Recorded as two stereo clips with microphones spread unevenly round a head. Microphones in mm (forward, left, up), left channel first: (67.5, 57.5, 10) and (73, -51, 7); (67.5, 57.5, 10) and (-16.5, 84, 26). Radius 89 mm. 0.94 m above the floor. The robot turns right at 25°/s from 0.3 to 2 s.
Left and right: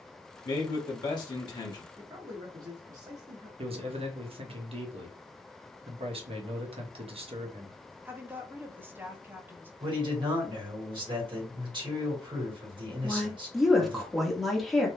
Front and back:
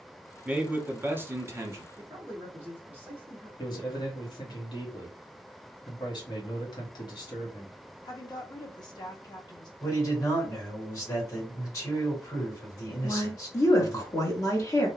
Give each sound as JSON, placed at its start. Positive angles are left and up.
{"t": 0.5, "sound": "a man speaking", "azimuth_deg": 80, "distance_m": 0.9}
{"t": 2.0, "sound": "a man speaking", "azimuth_deg": -130, "distance_m": 0.6}
{"t": 3.6, "sound": "a man speaking", "azimuth_deg": -60, "distance_m": 0.8}
{"t": 8.1, "sound": "a woman speaking", "azimuth_deg": -20, "distance_m": 0.9}
{"t": 9.8, "sound": "a man speaking", "azimuth_deg": -60, "distance_m": 1.3}
{"t": 13.0, "sound": "a woman speaking", "azimuth_deg": 0, "distance_m": 1.0}